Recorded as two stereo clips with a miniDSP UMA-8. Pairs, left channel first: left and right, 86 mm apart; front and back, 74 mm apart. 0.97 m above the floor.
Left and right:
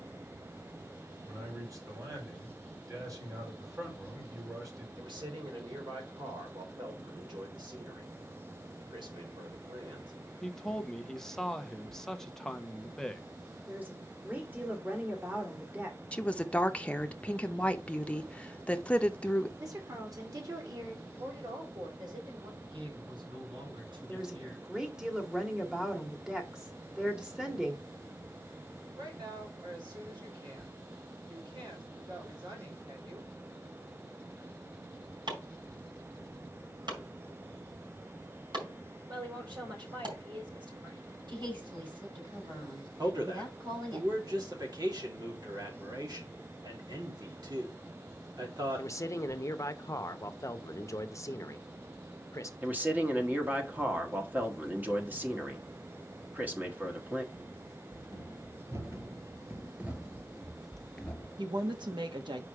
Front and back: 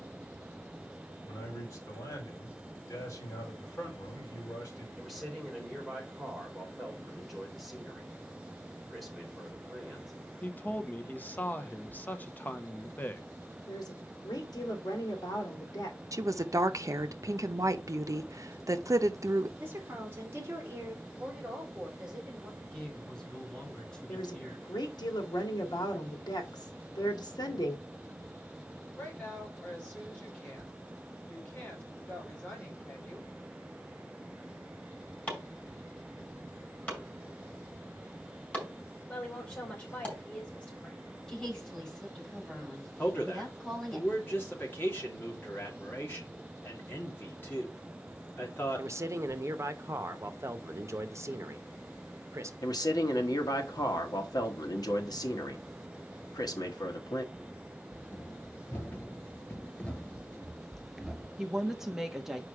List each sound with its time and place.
1.2 s a man speaking: 45° right, 3.5 m
5.0 s a man speaking: 90° right, 4 m
10.4 s a man speaking: 15° left, 0.8 m
13.7 s a woman speaking: 25° right, 2.5 m
16.1 s a woman speaking: 160° left, 0.7 m
19.6 s a woman speaking: 125° right, 3 m
21.0 s a woman speaking: 100° right, 3.5 m
22.6 s a man speaking: 80° right, 5 m
24.1 s a woman speaking: 10° right, 1.8 m
29.0 s a woman speaking: 70° right, 4 m
35.3 s chopping: 75° right, 4 m
39.1 s a woman speaking: 75° right, 4 m
41.3 s a woman speaking: 80° right, 4.5 m
43.0 s a man speaking: 60° right, 2.5 m
48.8 s a man speaking: 135° left, 0.7 m
52.6 s a man speaking: 25° right, 1.5 m
57.3 s running footsteps: 55° right, 2 m; by 61.3 s 110° left, 0.9 m
61.4 s a woman speaking: 95° right, 1.2 m